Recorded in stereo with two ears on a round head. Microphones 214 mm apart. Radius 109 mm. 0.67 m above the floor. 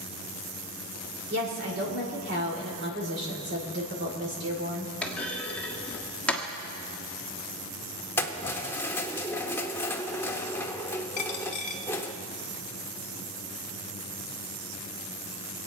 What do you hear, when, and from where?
1.3 s a woman speaking: 45° right (ahead or behind), 2.5 m
5.0 s a clunk: 5° left (ahead or behind), 1.3 m
8.2 s keys jangling: 10° left (ahead or behind), 1.3 m
11.2 s a dropped coin: 45° left (ahead or behind), 1.3 m